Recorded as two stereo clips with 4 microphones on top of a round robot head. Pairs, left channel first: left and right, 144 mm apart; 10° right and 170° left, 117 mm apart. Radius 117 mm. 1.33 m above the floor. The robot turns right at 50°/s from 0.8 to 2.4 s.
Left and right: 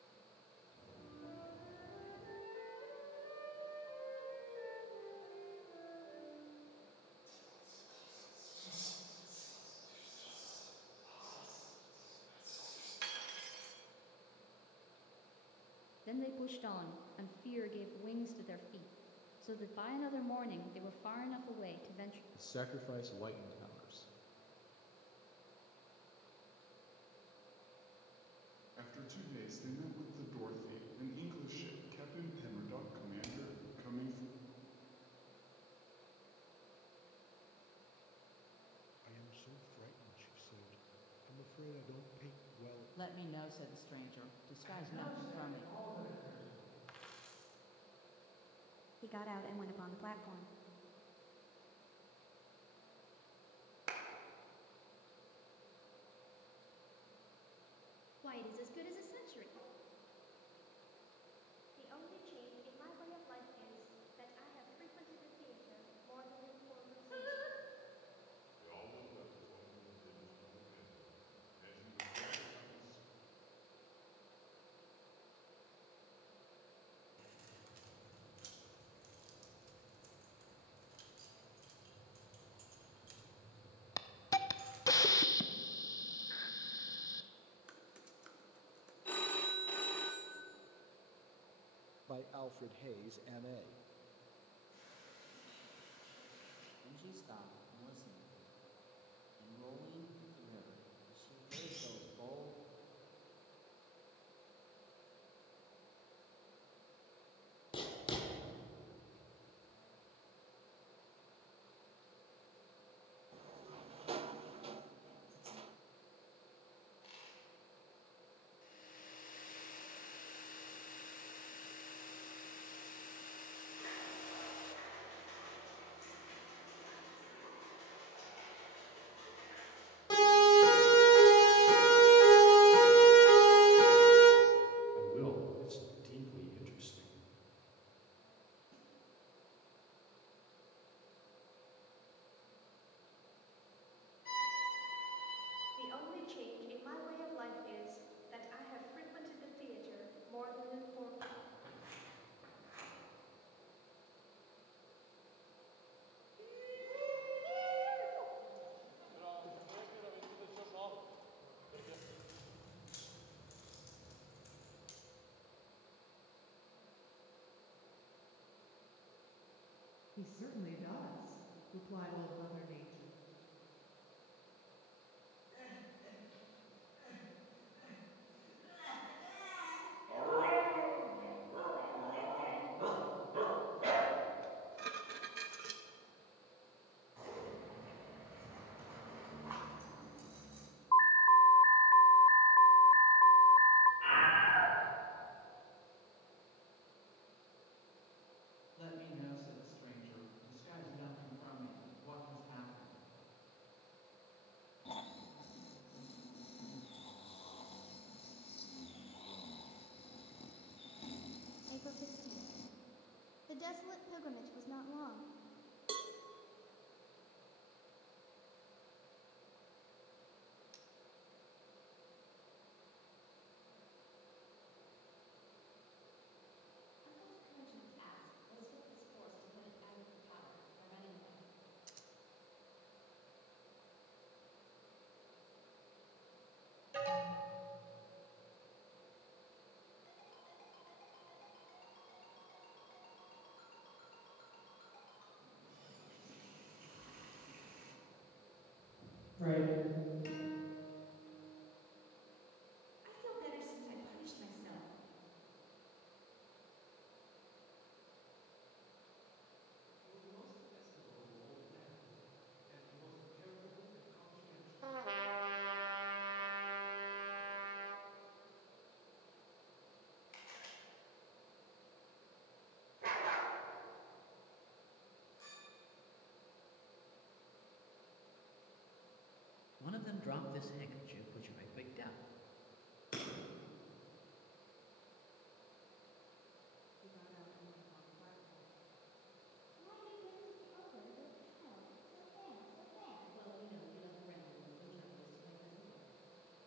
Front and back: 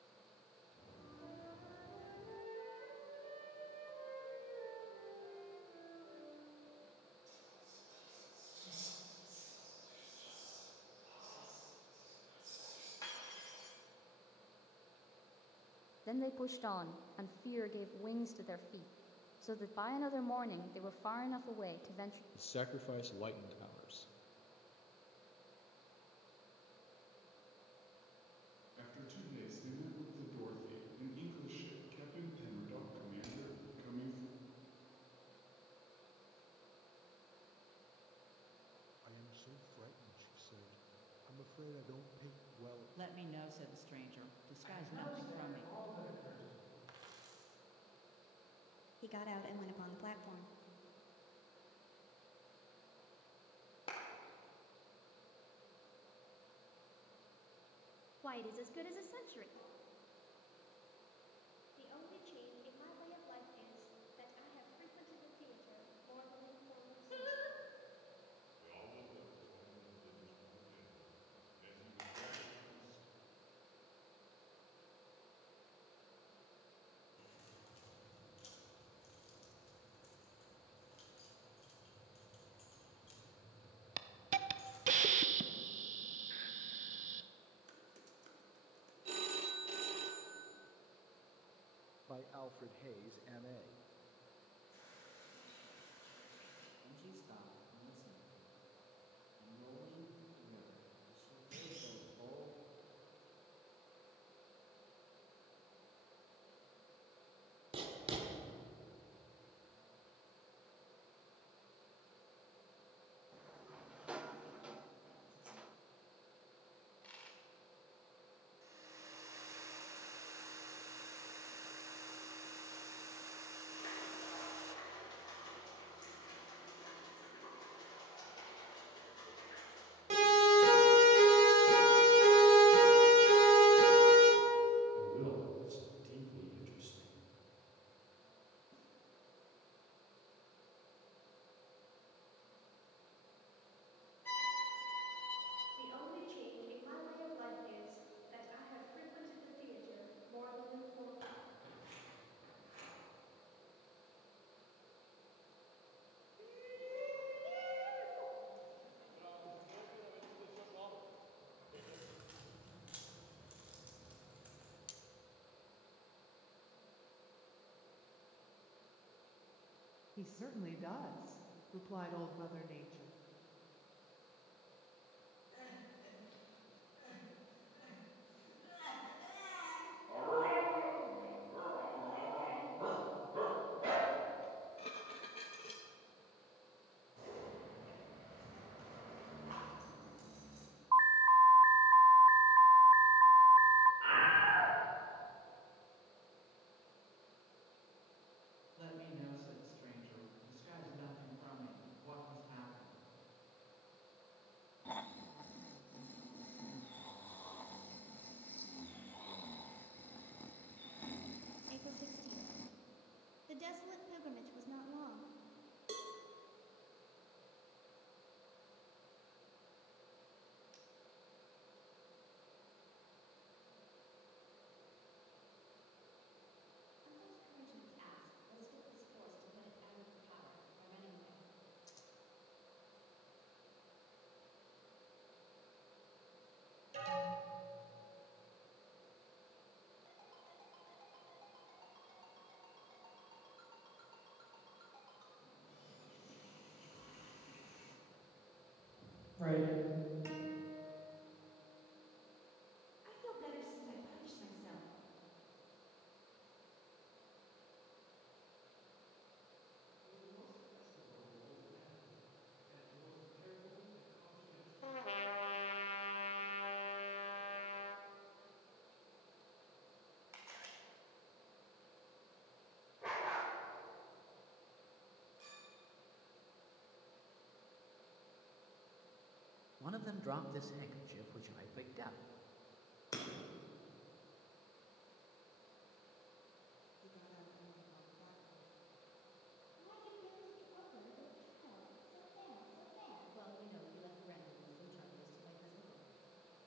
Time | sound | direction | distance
0.9 | a flute | 85° left | 5.5 m
7.3 | whispering | 165° left | 3 m
13.0 | cutlery clinking | 80° right | 1.5 m
16.1 | a woman speaking | 55° left | 0.5 m
22.4 | a man speaking | 25° left | 0.6 m
28.8 | a man speaking | 155° right | 3 m
33.2 | hammering | 130° right | 1.8 m
39.0 | a man speaking | 120° left | 0.8 m
43.0 | a woman speaking | 150° left | 0.8 m
44.6 | a man speaking | 40° left | 5.5 m
46.9 | a dropped coin | 165° left | 0.6 m
49.0 | a woman speaking | 10° left | 0.8 m
53.9 | a clap | 70° right | 1.6 m
58.2 | a woman speaking | 65° left | 0.8 m
59.5 | a cupboard door | straight ahead | 1.6 m
61.8 | a woman speaking | 5° left | 1.4 m
67.1 | singing | 15° left | 1.3 m
68.6 | a man speaking | 155° left | 3.5 m
72.0 | a camera shutter | 125° right | 1.5 m
77.2 | keys jangling | 60° right | 1.5 m
84.0 | a hiss | 160° left | 0.6 m
87.7 | typing on a keyboard | 175° right | 1.7 m
89.0 | a phone ringing | 165° left | 0.6 m
92.1 | a man speaking | 115° right | 0.6 m
94.7 | a running tap | 60° left | 5 m
96.8 | a man speaking | 150° right | 1.4 m
101.5 | a clunk | 175° left | 3 m
107.7 | writing | 140° left | 1.5 m
113.3 | a sliding door | 115° right | 0.5 m
117.0 | a dropped coin | 60° left | 1.1 m
118.6 | a hair dryer | 105° left | 1.0 m
123.8 | a splash | 45° left | 5 m
130.1 | a siren | 150° left | 5.5 m
134.9 | a man speaking | 175° left | 4 m
138.7 | a snare drum | 110° right | 4.5 m
144.2 | a violin | 65° left | 6.5 m
145.8 | a woman speaking | straight behind | 4 m
151.2 | scissors | 165° right | 6 m
156.4 | a shout | 145° right | 1.4 m
161.7 | keys jangling | 95° left | 2.5 m
164.9 | cutlery clinking | 25° left | 0.8 m
170.2 | a woman speaking | 75° left | 1.0 m
175.5 | crying | 30° left | 3.5 m
180.1 | a dog barking | 135° right | 5.5 m
184.4 | dishes clattering | 70° right | 0.7 m
187.2 | a zipper | 165° right | 4 m
190.9 | an alarm | 135° left | 0.9 m
194.0 | a scream | 125° left | 5.5 m
198.8 | a woman speaking | 135° left | 5 m
204.8 | snoring | 60° left | 0.7 m
211.7 | a woman speaking | 155° left | 1.1 m
215.9 | a cowbell | 145° right | 0.9 m
220.7 | cutlery clinking | 155° right | 0.8 m
227.1 | a woman speaking | 140° left | 3.5 m
231.9 | scissors | 70° right | 0.9 m
236.9 | an alarm | 165° right | 4 m
240.1 | a ringtone | 120° left | 4 m
245.4 | a running tap | 55° right | 1.8 m
246.9 | writing | 60° left | 7 m
250.2 | a guitar | 105° left | 2.5 m
253.0 | a woman speaking | 95° right | 4 m
260.0 | a man speaking | straight behind | 5.5 m
264.8 | a trumpet | 30° right | 0.9 m
270.3 | a camera shutter | 105° left | 4 m
273.0 | a dog barking | 105° right | 2.5 m
275.4 | a clink | 155° left | 7 m
279.8 | a man speaking | 110° left | 1.3 m
283.1 | breaking glass | 50° left | 3.5 m
287.0 | a woman speaking | 10° left | 2.0 m
289.8 | a woman speaking | 15° left | 2.0 m
293.4 | a woman speaking | 55° left | 2.5 m